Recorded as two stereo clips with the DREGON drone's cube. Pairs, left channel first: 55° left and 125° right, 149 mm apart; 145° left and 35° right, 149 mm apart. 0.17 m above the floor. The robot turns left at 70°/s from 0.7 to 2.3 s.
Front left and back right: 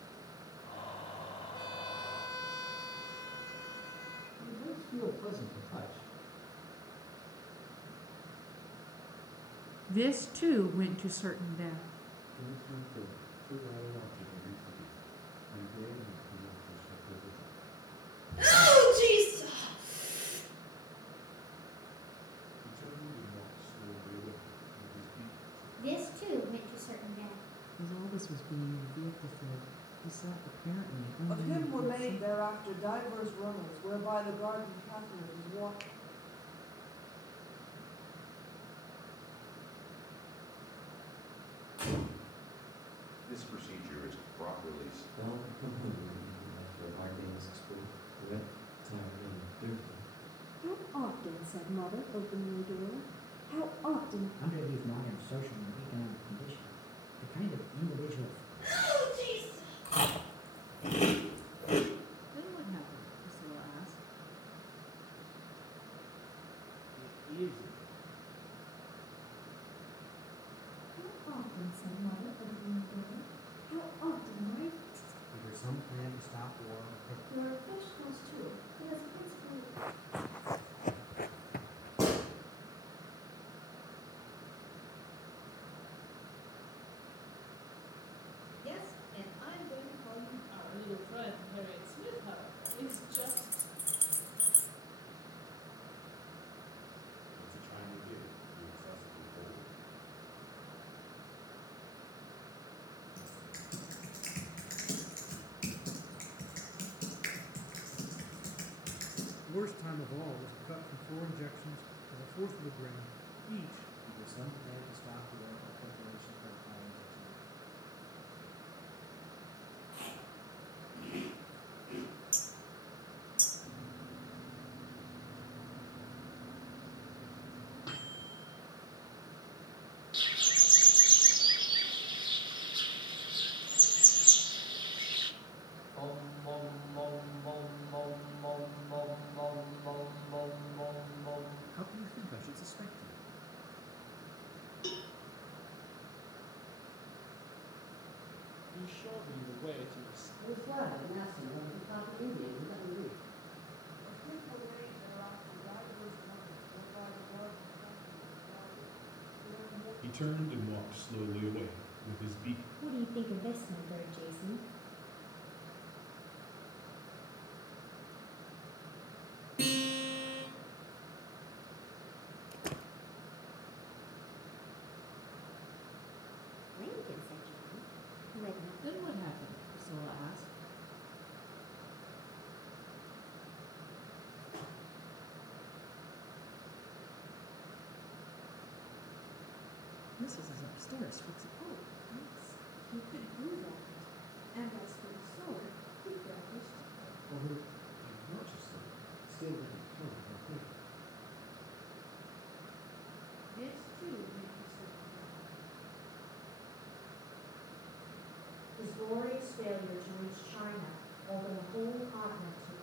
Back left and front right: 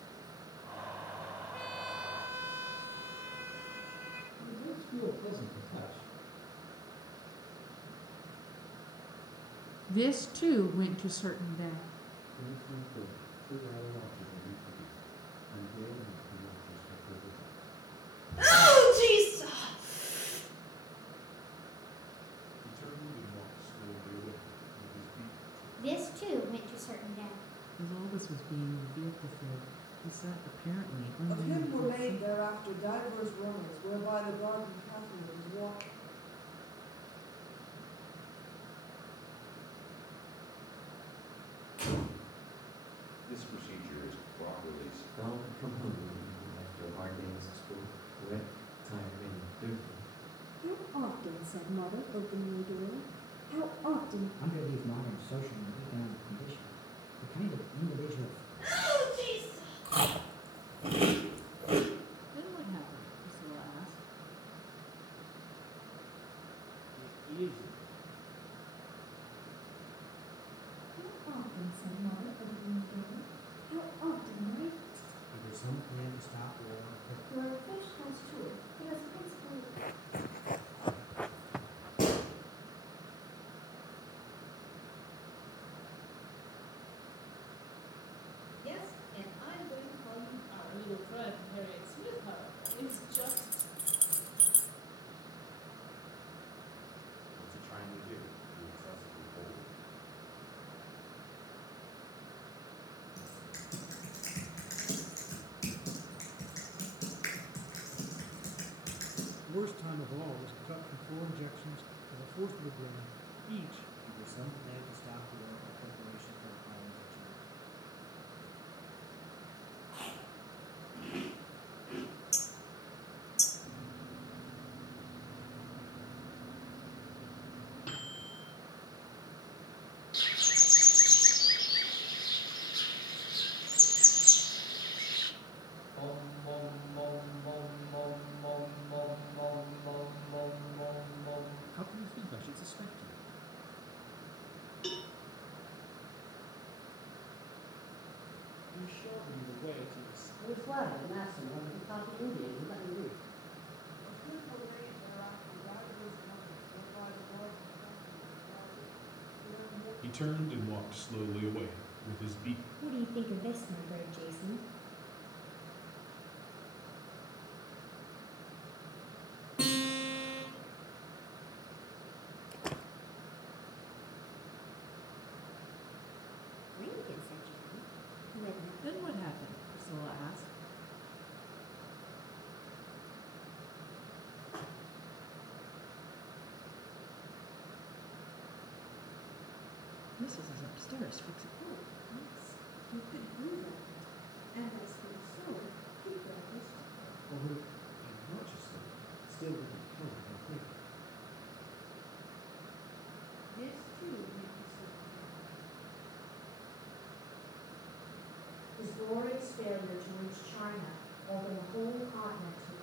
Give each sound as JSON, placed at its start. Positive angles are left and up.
{"t": 1.5, "sound": "a violin", "azimuth_deg": 75, "distance_m": 0.9}
{"t": 4.4, "sound": "a man speaking", "azimuth_deg": 125, "distance_m": 5.5}
{"t": 9.9, "sound": "a woman speaking", "azimuth_deg": 175, "distance_m": 1.1}
{"t": 12.4, "sound": "a man speaking", "azimuth_deg": -170, "distance_m": 5.5}
{"t": 18.3, "sound": "a shout", "azimuth_deg": -145, "distance_m": 5.0}
{"t": 22.6, "sound": "a man speaking", "azimuth_deg": -150, "distance_m": 6.0}
{"t": 25.8, "sound": "a woman speaking", "azimuth_deg": -125, "distance_m": 4.5}
{"t": 27.8, "sound": "a woman speaking", "azimuth_deg": 75, "distance_m": 1.6}
{"t": 31.3, "sound": "a woman speaking", "azimuth_deg": 135, "distance_m": 4.5}
{"t": 35.8, "sound": "a finger snap", "azimuth_deg": 150, "distance_m": 1.4}
{"t": 41.8, "sound": "a gunshot", "azimuth_deg": 175, "distance_m": 5.0}
{"t": 43.3, "sound": "a man speaking", "azimuth_deg": 145, "distance_m": 6.5}
{"t": 45.2, "sound": "a man speaking", "azimuth_deg": -110, "distance_m": 7.5}
{"t": 50.6, "sound": "a woman speaking", "azimuth_deg": -45, "distance_m": 2.5}
{"t": 54.4, "sound": "a man speaking", "azimuth_deg": 125, "distance_m": 2.5}
{"t": 58.5, "sound": "a shout", "azimuth_deg": -120, "distance_m": 6.5}
{"t": 59.9, "sound": "chewing", "azimuth_deg": 15, "distance_m": 2.5}
{"t": 62.3, "sound": "a woman speaking", "azimuth_deg": -75, "distance_m": 1.6}
{"t": 67.0, "sound": "a man speaking", "azimuth_deg": -75, "distance_m": 1.5}
{"t": 71.0, "sound": "a woman speaking", "azimuth_deg": 20, "distance_m": 3.0}
{"t": 75.3, "sound": "a man speaking", "azimuth_deg": 135, "distance_m": 5.5}
{"t": 77.3, "sound": "a woman speaking", "azimuth_deg": -140, "distance_m": 5.5}
{"t": 79.8, "sound": "running footsteps", "azimuth_deg": 165, "distance_m": 1.0}
{"t": 82.0, "sound": "a gunshot", "azimuth_deg": 170, "distance_m": 5.5}
{"t": 88.6, "sound": "a woman speaking", "azimuth_deg": 110, "distance_m": 3.0}
{"t": 90.5, "sound": "a woman speaking", "azimuth_deg": -165, "distance_m": 4.5}
{"t": 92.7, "sound": "keys jangling", "azimuth_deg": -10, "distance_m": 0.9}
{"t": 97.3, "sound": "a man speaking", "azimuth_deg": -110, "distance_m": 5.0}
{"t": 103.2, "sound": "typing on a keyboard", "azimuth_deg": -145, "distance_m": 4.5}
{"t": 109.5, "sound": "a man speaking", "azimuth_deg": -10, "distance_m": 1.5}
{"t": 114.0, "sound": "a man speaking", "azimuth_deg": -70, "distance_m": 2.5}
{"t": 119.9, "sound": "chewing", "azimuth_deg": -130, "distance_m": 5.5}
{"t": 122.3, "sound": "hammering", "azimuth_deg": 180, "distance_m": 1.6}
{"t": 123.6, "sound": "a microwave", "azimuth_deg": 115, "distance_m": 2.5}
{"t": 130.1, "sound": "a bird", "azimuth_deg": -165, "distance_m": 0.6}
{"t": 135.9, "sound": "singing", "azimuth_deg": 130, "distance_m": 5.0}
{"t": 141.7, "sound": "a man speaking", "azimuth_deg": -70, "distance_m": 1.3}
{"t": 144.8, "sound": "a cowbell", "azimuth_deg": 65, "distance_m": 1.8}
{"t": 148.7, "sound": "a man speaking", "azimuth_deg": 150, "distance_m": 3.5}
{"t": 150.4, "sound": "a man speaking", "azimuth_deg": -135, "distance_m": 3.5}
{"t": 154.0, "sound": "a woman speaking", "azimuth_deg": -175, "distance_m": 8.5}
{"t": 160.0, "sound": "a man speaking", "azimuth_deg": -125, "distance_m": 3.0}
{"t": 162.8, "sound": "a woman speaking", "azimuth_deg": -75, "distance_m": 3.0}
{"t": 169.6, "sound": "a guitar", "azimuth_deg": -120, "distance_m": 8.5}
{"t": 172.5, "sound": "a splash", "azimuth_deg": -130, "distance_m": 0.5}
{"t": 176.7, "sound": "a woman speaking", "azimuth_deg": 135, "distance_m": 3.0}
{"t": 178.8, "sound": "a woman speaking", "azimuth_deg": -155, "distance_m": 1.7}
{"t": 184.4, "sound": "a splash", "azimuth_deg": -140, "distance_m": 8.0}
{"t": 190.2, "sound": "a woman speaking", "azimuth_deg": 30, "distance_m": 1.0}
{"t": 191.6, "sound": "a woman speaking", "azimuth_deg": 150, "distance_m": 5.5}
{"t": 197.3, "sound": "a man speaking", "azimuth_deg": -170, "distance_m": 2.5}
{"t": 203.5, "sound": "a woman speaking", "azimuth_deg": 155, "distance_m": 2.0}
{"t": 208.8, "sound": "a woman speaking", "azimuth_deg": 180, "distance_m": 8.0}